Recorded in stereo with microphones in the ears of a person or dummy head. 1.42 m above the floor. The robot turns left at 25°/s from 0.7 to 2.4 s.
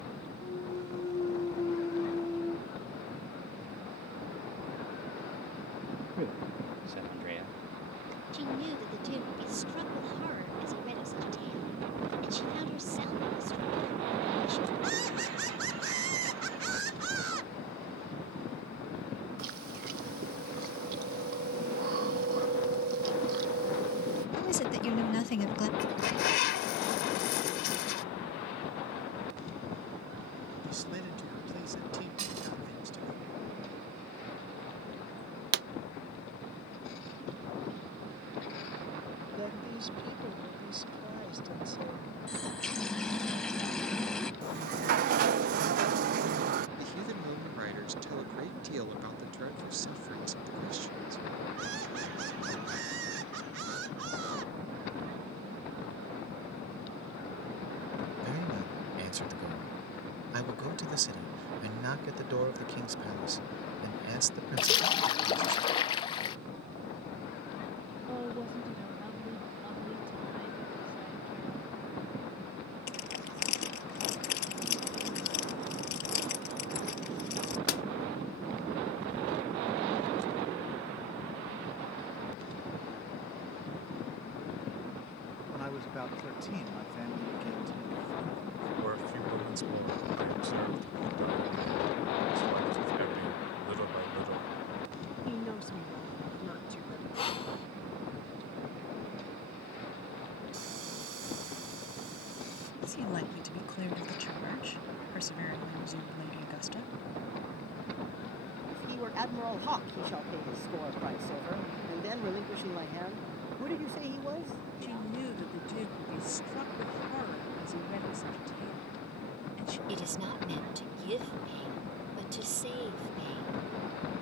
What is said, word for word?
Really? said Andrea. She knew that the Duke would be struck with horror as he read of such a tale, and she found herself in the struggle. How is it that you know nothing of Glen? He slid into her place at tea without things to do. Then these people will be surprised and say, the heathen Roman writers tell a great deal about the dreadful sufferings of the Christians. Very well, answered the girl. I will go to the city and knock at the door of the king's palace and ask the princess. About thirteen, my family began to make fun of me. For a few moments more, I observed the dark his life was ebbing little by little. He knows me well, not too well. Is he likely to be cleared of the charge? Perseveringly resumed Lady Augusta. If he were Admiral Hawke, he shall pay his score of bright silver, and then relinquishing my hand. Who did you say he was? She knew that the Duke would be struck with horror as he read of such a tale. And she... It is not meant to give pain, but to save pain.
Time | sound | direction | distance
0.4 | a clunk | 50° left | ?
6.2 | a man speaking | 40° right (ahead or behind) | ?
8.3 | a woman speaking | 30° right (ahead or behind) | ?
14.8 | laughter | 85° right | ?
19.4 | chewing | 50° right (ahead or behind) | ?
24.4 | a woman speaking | 55° left (ahead or behind) | ?
25.8 | a bird | 55° left (ahead or behind) | ?
30.6 | a man speaking | 65° right (ahead or behind) | ?
32.2 | dishes clattering | 35° right (ahead or behind) | ?
35.5 | a pop | 55° right (ahead or behind) | ?
39.4 | a woman speaking | 25° right (ahead or behind) | ?
42.3 | a running tap | 10° left (ahead or behind) | ?
44.4 | a sliding door | 55° right (ahead or behind) | ?
46.8 | a man speaking | 60° right (ahead or behind) | ?
51.6 | laughter | 75° right (ahead or behind) | ?
58.2 | a man speaking | 70° right (ahead or behind) | ?
64.6 | a splash | 35° left (ahead or behind) | ?
68.1 | a woman speaking | 15° right (ahead or behind) | ?
72.9 | crushing | 55° left (ahead or behind) | ?
77.7 | a door slam | 65° left (ahead or behind) | ?
85.5 | a man speaking | 5° right (ahead or behind) | ?
88.8 | a man speaking | 80° right | ?
95.2 | a woman speaking | centre (ahead or behind) | ?
97.1 | breathing | 20° left (ahead or behind) | ?
100.5 | a hiss | 80° right | ?
102.8 | a woman speaking | 40° left (ahead or behind) | ?
108.7 | a man speaking | 10° right (ahead or behind) | ?
114.8 | a woman speaking | 40° left (ahead or behind) | ?
119.9 | a woman speaking | 40° right (ahead or behind) | ?